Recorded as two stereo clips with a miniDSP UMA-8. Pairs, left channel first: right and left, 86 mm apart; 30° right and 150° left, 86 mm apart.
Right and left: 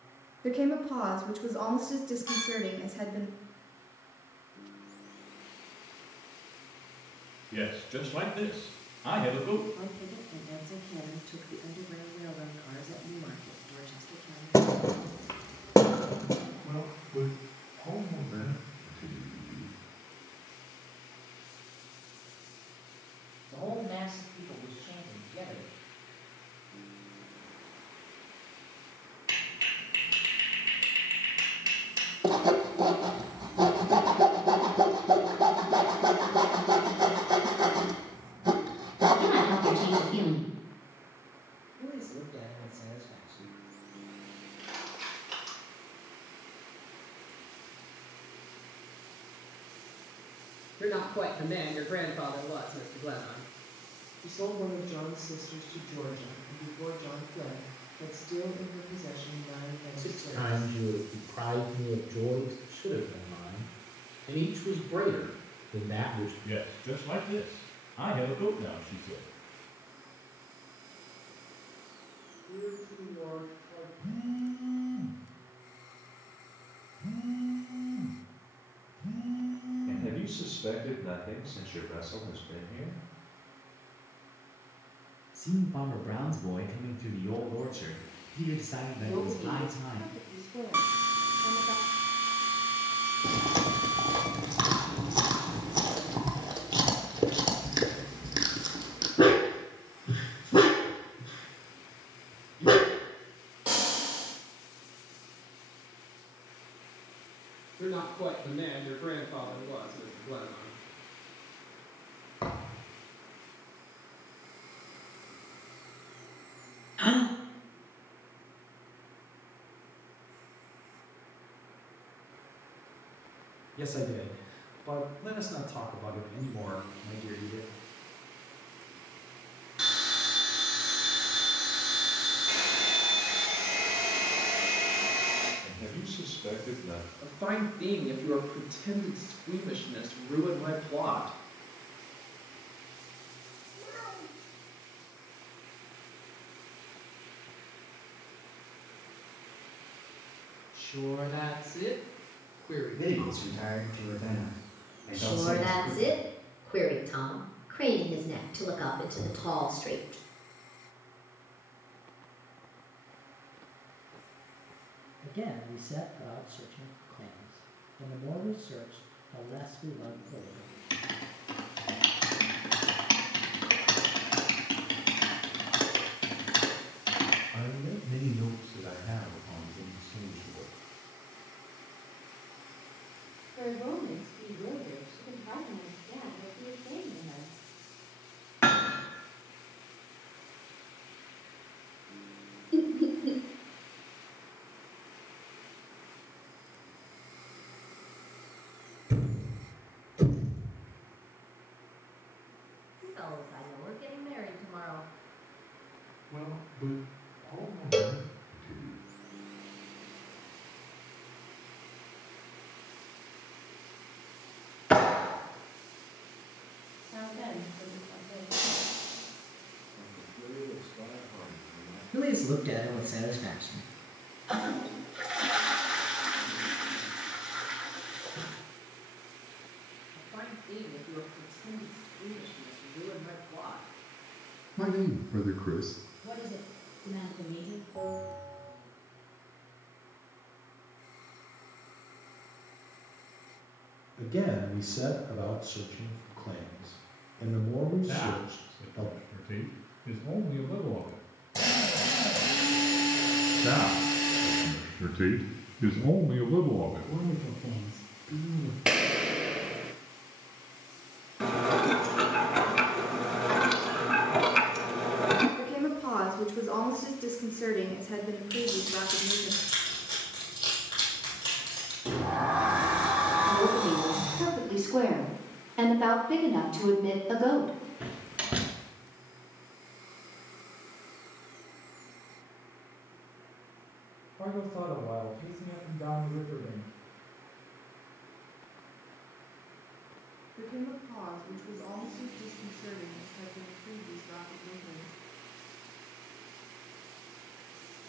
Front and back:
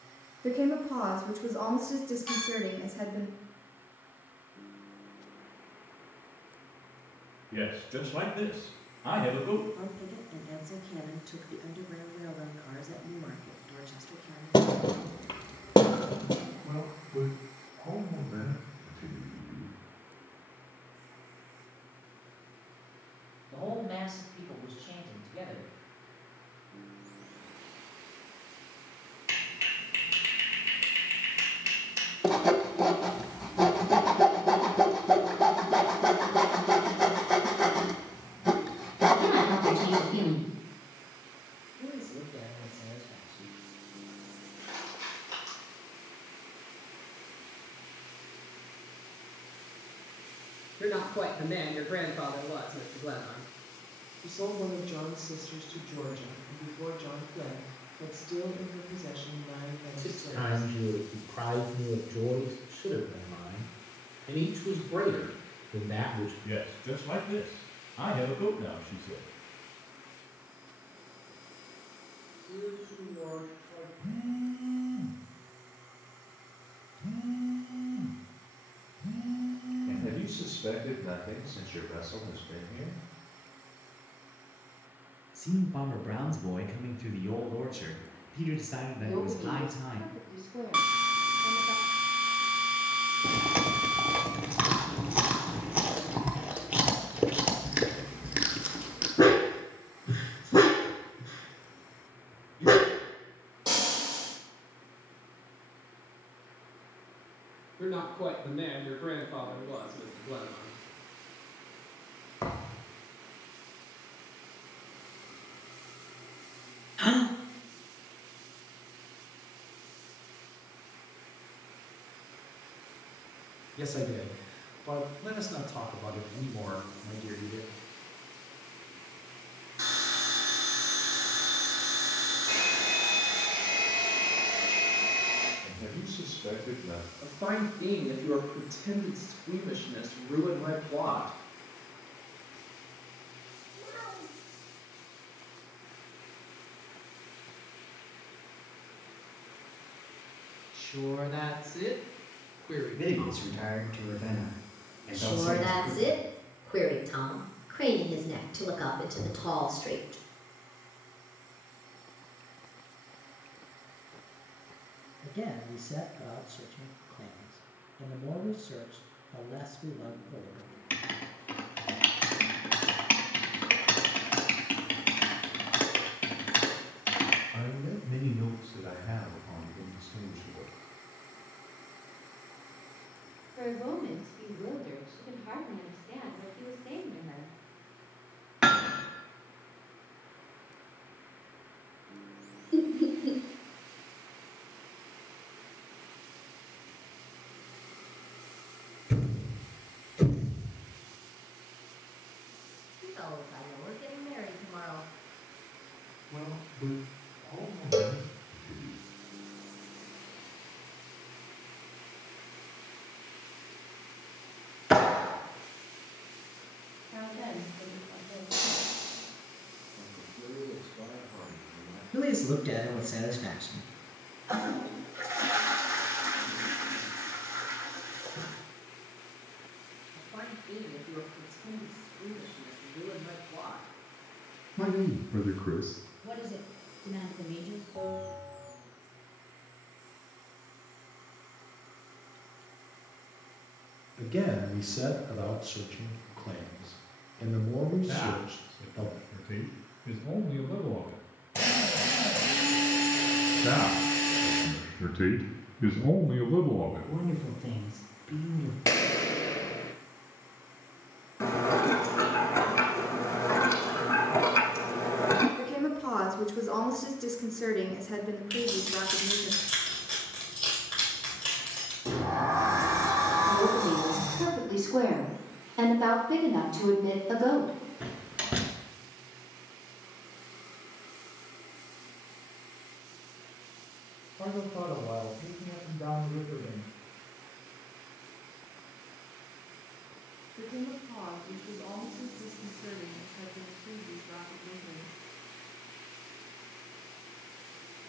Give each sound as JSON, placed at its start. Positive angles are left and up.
{"t": 0.4, "sound": "a woman speaking", "azimuth_deg": 165, "distance_m": 1.3}
{"t": 2.3, "sound": "a clink", "azimuth_deg": -110, "distance_m": 1.7}
{"t": 7.5, "sound": "a man speaking", "azimuth_deg": -175, "distance_m": 2.0}
{"t": 9.8, "sound": "a woman speaking", "azimuth_deg": -135, "distance_m": 1.1}
{"t": 14.5, "sound": "a thud", "azimuth_deg": -45, "distance_m": 0.5}
{"t": 16.6, "sound": "a man speaking", "azimuth_deg": -175, "distance_m": 3.0}
{"t": 23.5, "sound": "a man speaking", "azimuth_deg": -130, "distance_m": 3.0}
{"t": 29.3, "sound": "a clap", "azimuth_deg": 115, "distance_m": 1.7}
{"t": 32.2, "sound": "sawing", "azimuth_deg": 60, "distance_m": 1.0}
{"t": 39.1, "sound": "a woman speaking", "azimuth_deg": -160, "distance_m": 3.0}
{"t": 41.8, "sound": "a man speaking", "azimuth_deg": -155, "distance_m": 3.5}
{"t": 44.6, "sound": "crushing", "azimuth_deg": 175, "distance_m": 3.0}
{"t": 50.8, "sound": "a man speaking", "azimuth_deg": -70, "distance_m": 1.2}
{"t": 54.2, "sound": "a woman speaking", "azimuth_deg": -130, "distance_m": 3.5}
{"t": 60.0, "sound": "a man speaking", "azimuth_deg": 115, "distance_m": 2.0}
{"t": 66.4, "sound": "a man speaking", "azimuth_deg": -65, "distance_m": 1.6}
{"t": 72.5, "sound": "a man speaking", "azimuth_deg": -115, "distance_m": 3.0}
{"t": 74.0, "sound": "a phone buzzing", "azimuth_deg": -140, "distance_m": 2.0}
{"t": 79.8, "sound": "a man speaking", "azimuth_deg": -170, "distance_m": 2.0}
{"t": 85.3, "sound": "a man speaking", "azimuth_deg": -120, "distance_m": 1.7}
{"t": 89.0, "sound": "a woman speaking", "azimuth_deg": 170, "distance_m": 2.5}
{"t": 90.7, "sound": "a drill", "azimuth_deg": 95, "distance_m": 0.7}
{"t": 93.2, "sound": "chewing", "azimuth_deg": 80, "distance_m": 0.7}
{"t": 99.2, "sound": "a dog barking", "azimuth_deg": -75, "distance_m": 1.8}
{"t": 103.7, "sound": "frying", "azimuth_deg": 160, "distance_m": 2.0}
{"t": 107.8, "sound": "a man speaking", "azimuth_deg": -105, "distance_m": 3.0}
{"t": 112.4, "sound": "a thud", "azimuth_deg": -80, "distance_m": 1.2}
{"t": 117.0, "sound": "a gasp", "azimuth_deg": -95, "distance_m": 0.6}
{"t": 123.8, "sound": "a man speaking", "azimuth_deg": -125, "distance_m": 1.6}
{"t": 129.8, "sound": "a bell", "azimuth_deg": 170, "distance_m": 0.9}
{"t": 132.5, "sound": "a hair dryer", "azimuth_deg": 150, "distance_m": 1.5}
{"t": 135.6, "sound": "a man speaking", "azimuth_deg": -175, "distance_m": 2.5}
{"t": 137.2, "sound": "a woman speaking", "azimuth_deg": 155, "distance_m": 1.8}
{"t": 143.8, "sound": "a child speaking", "azimuth_deg": -155, "distance_m": 1.6}
{"t": 150.7, "sound": "a woman speaking", "azimuth_deg": -105, "distance_m": 1.5}
{"t": 153.0, "sound": "a man speaking", "azimuth_deg": -110, "distance_m": 3.0}
{"t": 155.1, "sound": "a woman speaking", "azimuth_deg": -95, "distance_m": 1.4}
{"t": 159.2, "sound": "knocking", "azimuth_deg": -80, "distance_m": 2.0}
{"t": 165.2, "sound": "a man speaking", "azimuth_deg": 40, "distance_m": 1.3}
{"t": 170.9, "sound": "writing", "azimuth_deg": -95, "distance_m": 0.7}
{"t": 177.5, "sound": "a man speaking", "azimuth_deg": 130, "distance_m": 2.5}
{"t": 183.6, "sound": "a woman speaking", "azimuth_deg": -105, "distance_m": 2.0}
{"t": 188.6, "sound": "hammering", "azimuth_deg": -135, "distance_m": 1.5}
{"t": 192.7, "sound": "laughter", "azimuth_deg": -85, "distance_m": 1.2}
{"t": 199.1, "sound": "a thud", "azimuth_deg": 70, "distance_m": 0.8}
{"t": 203.0, "sound": "a woman speaking", "azimuth_deg": 50, "distance_m": 1.2}
{"t": 206.3, "sound": "a man speaking", "azimuth_deg": -125, "distance_m": 1.6}
{"t": 207.9, "sound": "a cowbell", "azimuth_deg": -175, "distance_m": 0.6}
{"t": 214.9, "sound": "a clap", "azimuth_deg": -135, "distance_m": 1.3}
{"t": 217.1, "sound": "a woman speaking", "azimuth_deg": 165, "distance_m": 3.0}
{"t": 218.5, "sound": "frying", "azimuth_deg": 145, "distance_m": 1.9}
{"t": 220.0, "sound": "a man speaking", "azimuth_deg": 170, "distance_m": 2.5}
{"t": 222.1, "sound": "a man speaking", "azimuth_deg": 45, "distance_m": 1.3}
{"t": 224.5, "sound": "a toilet flushing", "azimuth_deg": 160, "distance_m": 0.6}
{"t": 230.1, "sound": "a woman speaking", "azimuth_deg": 150, "distance_m": 1.6}
{"t": 234.8, "sound": "a man speaking", "azimuth_deg": -30, "distance_m": 1.3}
{"t": 236.2, "sound": "a woman speaking", "azimuth_deg": -130, "distance_m": 2.0}
{"t": 237.9, "sound": "a bell", "azimuth_deg": 175, "distance_m": 3.0}
{"t": 244.2, "sound": "a man speaking", "azimuth_deg": -125, "distance_m": 2.0}
{"t": 248.1, "sound": "a man speaking", "azimuth_deg": -95, "distance_m": 1.8}
{"t": 251.6, "sound": "a drill", "azimuth_deg": -95, "distance_m": 2.5}
{"t": 253.6, "sound": "a man speaking", "azimuth_deg": 25, "distance_m": 1.3}
{"t": 257.1, "sound": "a man speaking", "azimuth_deg": -120, "distance_m": 2.5}
{"t": 258.9, "sound": "an explosion", "azimuth_deg": 10, "distance_m": 0.5}
{"t": 261.4, "sound": "dishes clattering", "azimuth_deg": -10, "distance_m": 1.0}
{"t": 265.6, "sound": "a woman speaking", "azimuth_deg": -110, "distance_m": 1.1}
{"t": 268.5, "sound": "keys jangling", "azimuth_deg": -105, "distance_m": 3.0}
{"t": 272.1, "sound": "a sliding door", "azimuth_deg": 150, "distance_m": 1.2}
{"t": 273.5, "sound": "a woman speaking", "azimuth_deg": 165, "distance_m": 3.0}
{"t": 278.0, "sound": "a door slam", "azimuth_deg": 115, "distance_m": 0.8}
{"t": 284.4, "sound": "a man speaking", "azimuth_deg": -100, "distance_m": 2.5}
{"t": 290.6, "sound": "a woman speaking", "azimuth_deg": -150, "distance_m": 1.1}